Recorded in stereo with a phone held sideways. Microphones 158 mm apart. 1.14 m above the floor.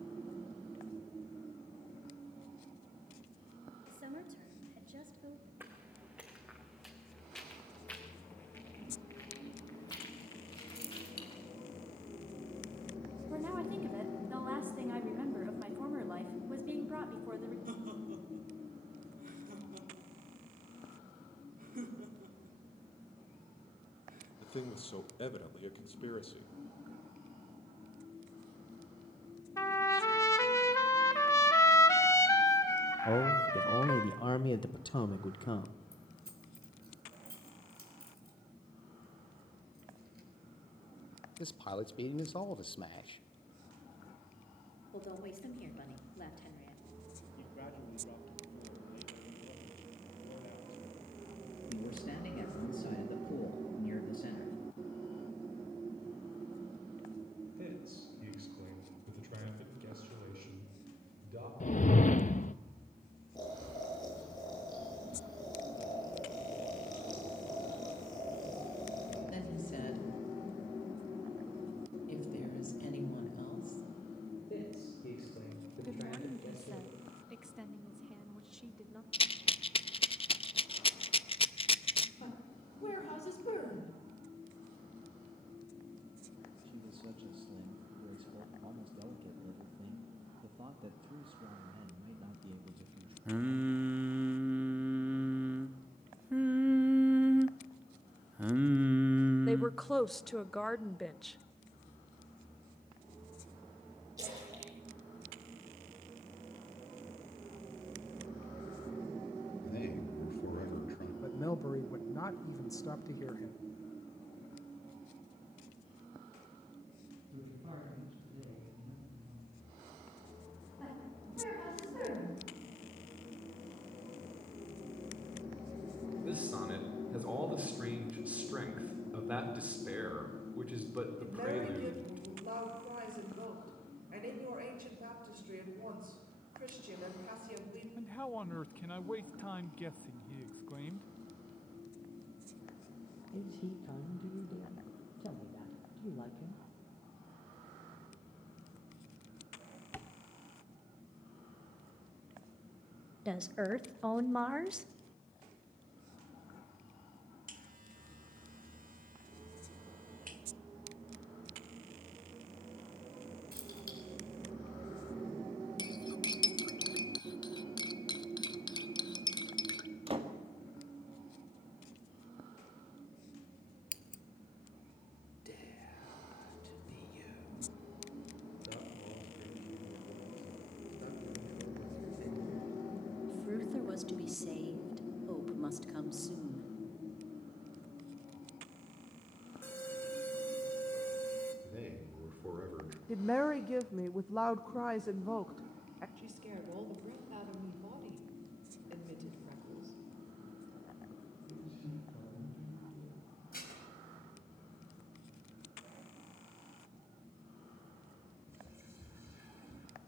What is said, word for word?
Summer term had just opened. For now I think of it, the last thing I remember of my former life was being brought before the... The thing was so evidently a conspiracy. Oh, if only the Army of the Potomac would come. This pilot's beating us all to smash. Well, don't waste them here, Bunny, laughed Henriette. They gradually dropped to the floor. We were standing at one side of the pool, near the center. Fitz, he exclaimed, with a triumphant gesticulation. Doc. Then he said, if there is anyone else. Fitz, he exclaimed, with a triumphant gesticulation. Extending his hand, which she did not. Warehouses burned. She was such a slim, graceful, almost delicate little thing. The thought that three strong men might not be able to control. Mm. Mm. Mm. They were close to a garden bench. They were forever trying. But Melbury would not even stop to hear him. This sonnet has all the strange strength of that despair, which is but the prelude. Loud cries invoked, and in your ancient baptistry at once, Christian and Cassian weep. And how on earth can I waste time guessing? He exclaimed. Is he kind to you, dear? Tell me that. Do you like him? Does Earth own Mars? Was to be saved. Hope must come soon. They were forever. Did Mary give me with loud cries invoked? She scared all the breath out of me body, admitted Freckles.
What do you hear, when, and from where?
3.9 s a woman speaking: 55° right (ahead or behind), 2.5 m
5.6 s footsteps: 15° right (ahead or behind), 3.5 m; by 11.4 s 35° left (ahead or behind), 5 m
10.8 s keys jangling: 85° left, 3 m
13.3 s a woman speaking: 10° right (ahead or behind), 2 m
17.6 s laughter: 60° right (ahead or behind), 3 m
24.4 s a man speaking: 35° left (ahead or behind), 1.3 m
29.6 s a trumpet: 20° left (ahead or behind), 1.4 m
33.0 s a man speaking: 30° left (ahead or behind), 0.9 m
35.9 s keys jangling: 80° right, 4 m
41.4 s a man speaking: 35° left (ahead or behind), 0.8 m
44.9 s a woman speaking: 65° left (ahead or behind), 2.5 m
47.4 s a man speaking: 75° left (ahead or behind), 2.5 m
51.7 s a man speaking: 60° left (ahead or behind), 1.7 m
57.6 s a man speaking: 75° right (ahead or behind), 5 m
61.6 s a whoosh: 55° left (ahead or behind), 0.7 m
63.4 s boiling: 25° left (ahead or behind), 10 m
69.3 s a woman speaking: 55° left (ahead or behind), 3 m
74.5 s a man speaking: 85° left, 3.5 m
75.8 s a woman speaking: 5° right (ahead or behind), 1.4 m
79.1 s a rattle: 35° left (ahead or behind), 0.5 m
82.2 s a woman speaking: 45° left (ahead or behind), 4.5 m
86.6 s a man speaking: 35° right (ahead or behind), 1.3 m
93.2 s singing: 10° right (ahead or behind), 0.7 m
99.5 s a woman speaking: centre (ahead or behind), 0.6 m
104.2 s a splash: 25° right (ahead or behind), 9 m
109.6 s a man speaking: 75° left (ahead or behind), 2.5 m
111.2 s a man speaking: 20° left (ahead or behind), 1.0 m
117.3 s a man speaking: 30° right (ahead or behind), 8.5 m
120.8 s a woman speaking: 5° left (ahead or behind), 9.5 m
126.2 s a man speaking: 10° right (ahead or behind), 4 m
131.2 s a woman speaking: 65° right (ahead or behind), 6 m
138.0 s a man speaking: 10° left (ahead or behind), 0.6 m
143.3 s a man speaking: 35° left (ahead or behind), 1.5 m
149.9 s tapping: 15° left (ahead or behind), 0.8 m
153.2 s a woman speaking: 5° right (ahead or behind), 0.9 m
157.5 s a buzzer: 60° right (ahead or behind), 1.2 m
163.5 s keys jangling: 75° right (ahead or behind), 4 m
165.8 s cutlery clinking: 30° left (ahead or behind), 0.6 m
170.1 s a door slam: 35° right (ahead or behind), 1.8 m
173.9 s scissors: 55° left (ahead or behind), 0.6 m
175.4 s whispering: 70° left (ahead or behind), 3 m
178.7 s a man speaking: 75° left (ahead or behind), 4 m
183.3 s a woman speaking: centre (ahead or behind), 2 m
189.6 s an alarm: 15° left (ahead or behind), 3.5 m
191.6 s a man speaking: 10° right (ahead or behind), 4 m
193.1 s a woman speaking: 5° left (ahead or behind), 0.5 m
196.2 s a woman speaking: 50° right (ahead or behind), 3.5 m
201.5 s a man speaking: 40° left (ahead or behind), 5 m
203.5 s dishes clattering: 70° left (ahead or behind), 4.5 m
208.5 s whispering: 15° right (ahead or behind), 3.5 m